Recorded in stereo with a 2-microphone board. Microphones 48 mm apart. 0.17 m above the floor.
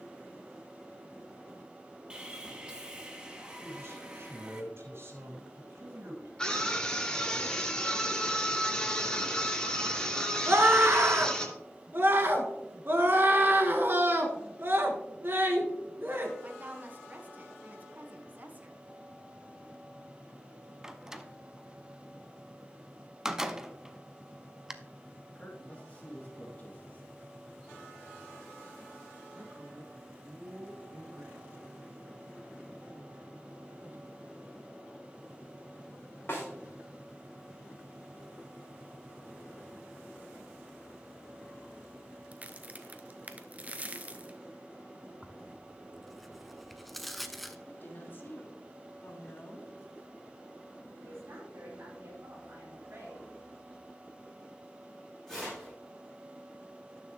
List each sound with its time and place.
2.1 s sawing: 20° right (ahead or behind), 1.6 m
3.6 s a man speaking: 55° right (ahead or behind), 5.5 m
6.4 s a scream: 15° left (ahead or behind), 3 m
10.5 s a scream: 45° right (ahead or behind), 2 m
16.4 s a woman speaking: 35° right (ahead or behind), 1.3 m
20.8 s a door slam: 10° right (ahead or behind), 0.7 m
25.4 s a man speaking: 35° left (ahead or behind), 2.5 m
29.3 s a woman speaking: 45° right (ahead or behind), 3 m
36.3 s a snare drum: 45° left (ahead or behind), 5 m
42.3 s a crack: 30° right (ahead or behind), 0.8 m
45.2 s tearing paper: centre (ahead or behind), 0.7 m
47.7 s a woman speaking: 45° left (ahead or behind), 2.5 m
51.0 s a woman speaking: 60° right (ahead or behind), 4.5 m
55.3 s tearing paper: 10° left (ahead or behind), 5.5 m